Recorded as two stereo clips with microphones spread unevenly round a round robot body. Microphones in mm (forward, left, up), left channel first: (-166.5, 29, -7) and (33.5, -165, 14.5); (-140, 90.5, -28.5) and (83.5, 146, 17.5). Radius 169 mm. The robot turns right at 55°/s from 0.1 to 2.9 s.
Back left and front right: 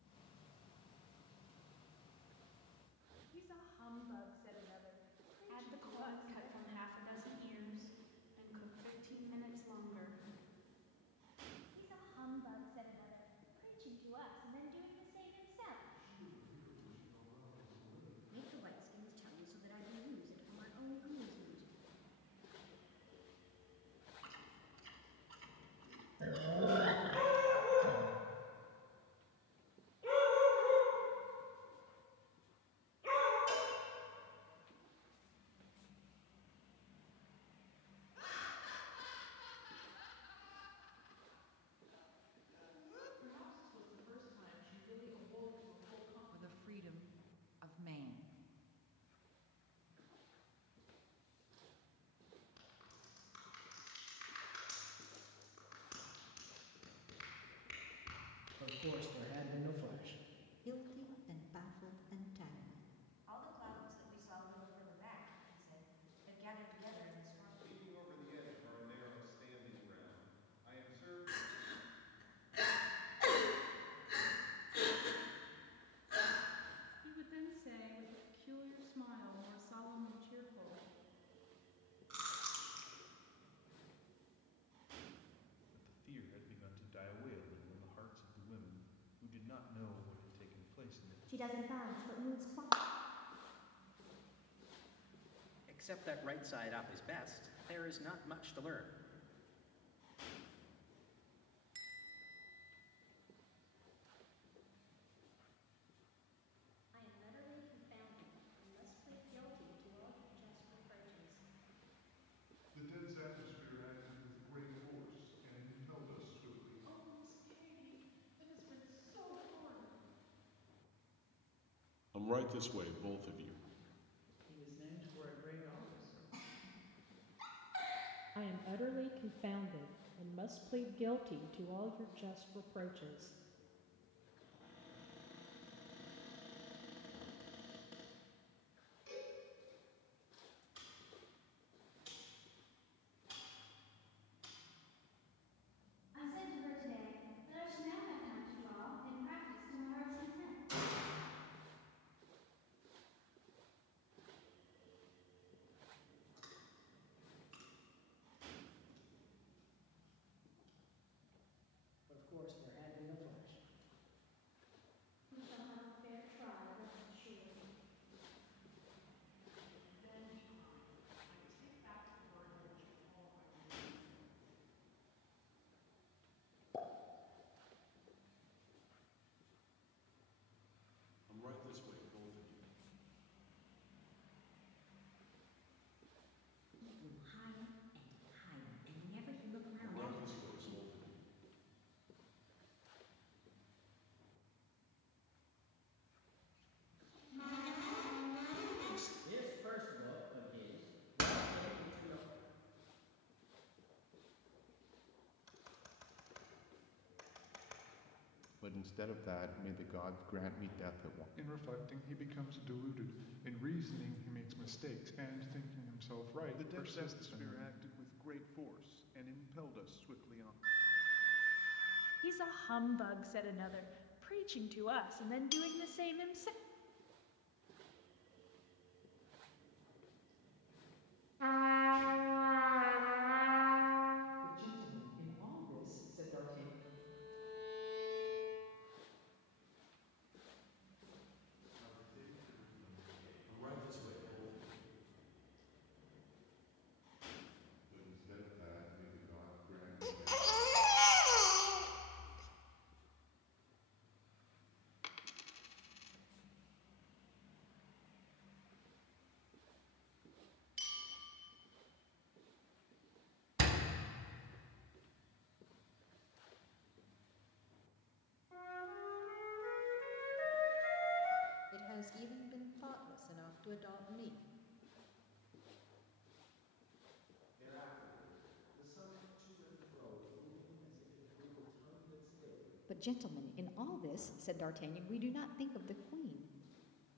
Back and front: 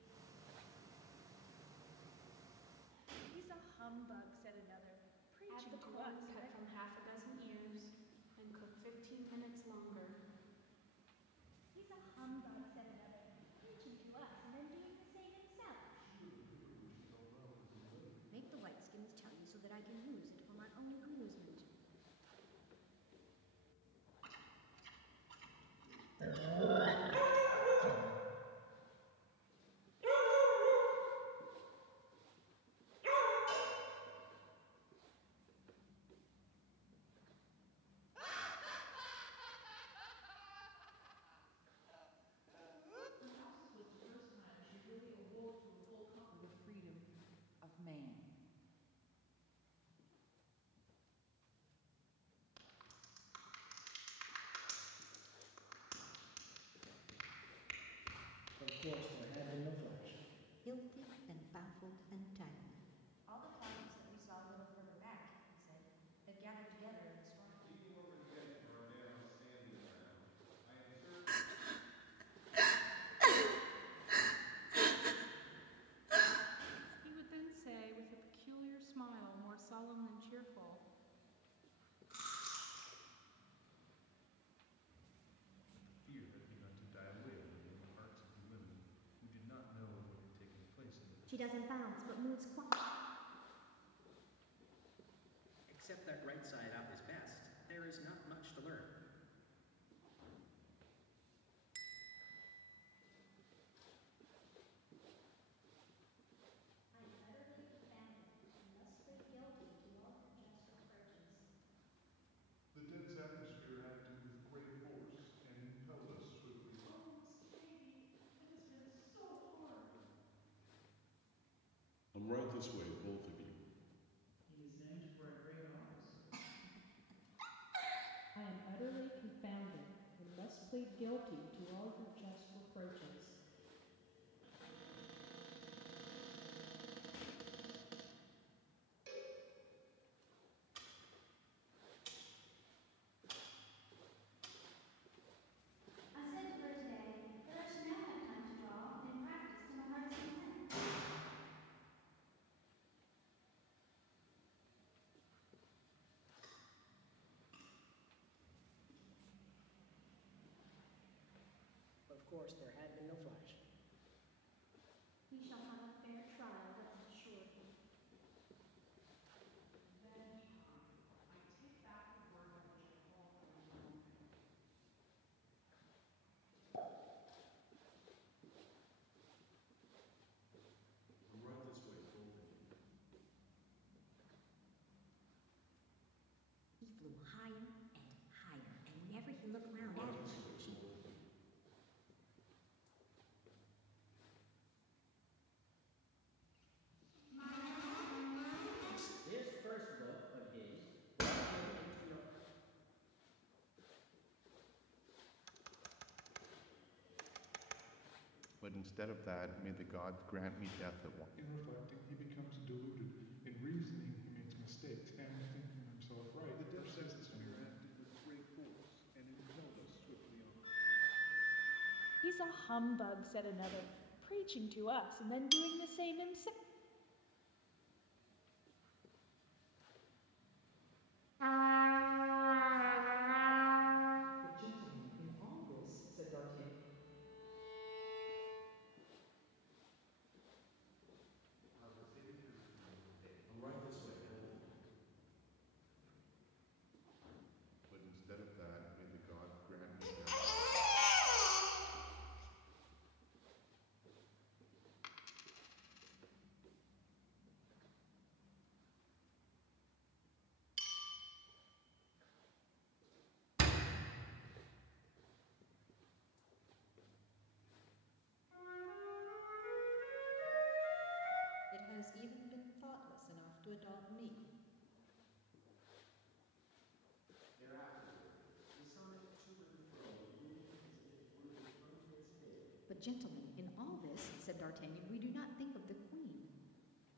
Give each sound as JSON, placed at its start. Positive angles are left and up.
{"t": 3.3, "sound": "a woman speaking", "azimuth_deg": 60, "distance_m": 1.1}
{"t": 5.5, "sound": "a woman speaking", "azimuth_deg": -15, "distance_m": 1.5}
{"t": 11.8, "sound": "a woman speaking", "azimuth_deg": -35, "distance_m": 0.7}
{"t": 15.9, "sound": "a man speaking", "azimuth_deg": 5, "distance_m": 2.5}
{"t": 18.3, "sound": "a woman speaking", "azimuth_deg": 0, "distance_m": 1.1}
{"t": 24.2, "sound": "chewing", "azimuth_deg": -20, "distance_m": 0.7}
{"t": 27.1, "sound": "a dog barking", "azimuth_deg": 35, "distance_m": 4.0}
{"t": 33.5, "sound": "a cowbell", "azimuth_deg": -105, "distance_m": 4.0}
{"t": 38.1, "sound": "laughter", "azimuth_deg": 110, "distance_m": 1.1}
{"t": 43.2, "sound": "a woman speaking", "azimuth_deg": -50, "distance_m": 6.0}
{"t": 46.3, "sound": "a woman speaking", "azimuth_deg": -70, "distance_m": 0.8}
{"t": 52.6, "sound": "a crack", "azimuth_deg": 20, "distance_m": 1.9}
{"t": 58.6, "sound": "a man speaking", "azimuth_deg": -60, "distance_m": 1.0}
{"t": 60.6, "sound": "a woman speaking", "azimuth_deg": 145, "distance_m": 1.0}
{"t": 63.3, "sound": "a woman speaking", "azimuth_deg": -25, "distance_m": 2.5}
{"t": 67.6, "sound": "a man speaking", "azimuth_deg": -95, "distance_m": 4.0}
{"t": 71.3, "sound": "crying", "azimuth_deg": 70, "distance_m": 0.8}
{"t": 77.0, "sound": "a woman speaking", "azimuth_deg": 15, "distance_m": 1.0}
{"t": 82.1, "sound": "chewing", "azimuth_deg": -60, "distance_m": 2.0}
{"t": 85.7, "sound": "a man speaking", "azimuth_deg": -165, "distance_m": 1.3}
{"t": 91.3, "sound": "a woman speaking", "azimuth_deg": 40, "distance_m": 1.0}
{"t": 92.7, "sound": "a clap", "azimuth_deg": -115, "distance_m": 0.7}
{"t": 95.7, "sound": "a man speaking", "azimuth_deg": -130, "distance_m": 1.1}
{"t": 101.8, "sound": "a bell", "azimuth_deg": 0, "distance_m": 0.7}
{"t": 106.9, "sound": "a woman speaking", "azimuth_deg": -95, "distance_m": 1.9}
{"t": 112.7, "sound": "a man speaking", "azimuth_deg": -35, "distance_m": 3.0}
{"t": 116.8, "sound": "a woman speaking", "azimuth_deg": -100, "distance_m": 4.0}
{"t": 122.1, "sound": "a man speaking", "azimuth_deg": -115, "distance_m": 0.9}
{"t": 124.5, "sound": "a woman speaking", "azimuth_deg": -140, "distance_m": 3.0}
{"t": 126.3, "sound": "a giggle", "azimuth_deg": 10, "distance_m": 1.3}
{"t": 128.3, "sound": "a woman speaking", "azimuth_deg": -110, "distance_m": 0.6}
{"t": 134.4, "sound": "a cupboard door", "azimuth_deg": 40, "distance_m": 1.0}
{"t": 139.1, "sound": "a cowbell", "azimuth_deg": 25, "distance_m": 4.0}
{"t": 140.8, "sound": "a pop", "azimuth_deg": 15, "distance_m": 1.8}
{"t": 146.1, "sound": "a woman speaking", "azimuth_deg": 15, "distance_m": 4.5}
{"t": 150.7, "sound": "a gunshot", "azimuth_deg": -80, "distance_m": 3.0}
{"t": 156.4, "sound": "chewing", "azimuth_deg": -70, "distance_m": 1.6}
{"t": 162.1, "sound": "a man speaking", "azimuth_deg": 35, "distance_m": 1.7}
{"t": 165.3, "sound": "a woman speaking", "azimuth_deg": 30, "distance_m": 1.8}
{"t": 169.9, "sound": "a woman speaking", "azimuth_deg": -65, "distance_m": 5.0}
{"t": 176.7, "sound": "a pop", "azimuth_deg": -150, "distance_m": 3.5}
{"t": 181.3, "sound": "a man speaking", "azimuth_deg": -110, "distance_m": 2.0}
{"t": 186.8, "sound": "a woman speaking", "azimuth_deg": 10, "distance_m": 1.3}
{"t": 189.8, "sound": "a man speaking", "azimuth_deg": -35, "distance_m": 4.5}
{"t": 196.4, "sound": "a cupboard door", "azimuth_deg": -155, "distance_m": 2.0}
{"t": 199.2, "sound": "a man speaking", "azimuth_deg": -35, "distance_m": 1.1}
{"t": 201.2, "sound": "a door slam", "azimuth_deg": -80, "distance_m": 1.8}
{"t": 205.5, "sound": "typing on a keyboard", "azimuth_deg": 30, "distance_m": 0.6}
{"t": 208.6, "sound": "a man speaking", "azimuth_deg": 145, "distance_m": 0.5}
{"t": 211.4, "sound": "a man speaking", "azimuth_deg": -140, "distance_m": 1.3}
{"t": 216.6, "sound": "a man speaking", "azimuth_deg": -135, "distance_m": 0.9}
{"t": 220.6, "sound": "a flute", "azimuth_deg": -90, "distance_m": 1.8}
{"t": 222.2, "sound": "a woman speaking", "azimuth_deg": 140, "distance_m": 0.6}
{"t": 225.5, "sound": "a bell", "azimuth_deg": 100, "distance_m": 0.6}
{"t": 231.4, "sound": "a trumpet", "azimuth_deg": -15, "distance_m": 0.7}
{"t": 234.4, "sound": "a woman speaking", "azimuth_deg": -30, "distance_m": 1.7}
{"t": 236.8, "sound": "a violin", "azimuth_deg": -100, "distance_m": 1.2}
{"t": 241.8, "sound": "a man speaking", "azimuth_deg": 15, "distance_m": 5.5}
{"t": 243.5, "sound": "a man speaking", "azimuth_deg": -75, "distance_m": 2.5}
{"t": 247.9, "sound": "a man speaking", "azimuth_deg": 25, "distance_m": 1.6}
{"t": 250.0, "sound": "a baby crying", "azimuth_deg": -145, "distance_m": 1.2}
{"t": 255.0, "sound": "a dropped coin", "azimuth_deg": -155, "distance_m": 0.6}
{"t": 260.8, "sound": "a bell", "azimuth_deg": 20, "distance_m": 2.5}
{"t": 263.6, "sound": "a door slam", "azimuth_deg": -15, "distance_m": 0.7}
{"t": 268.5, "sound": "a flute", "azimuth_deg": -140, "distance_m": 2.5}
{"t": 271.7, "sound": "a woman speaking", "azimuth_deg": -170, "distance_m": 1.1}
{"t": 277.6, "sound": "a man speaking", "azimuth_deg": -10, "distance_m": 6.0}
{"t": 282.9, "sound": "a woman speaking", "azimuth_deg": -165, "distance_m": 0.8}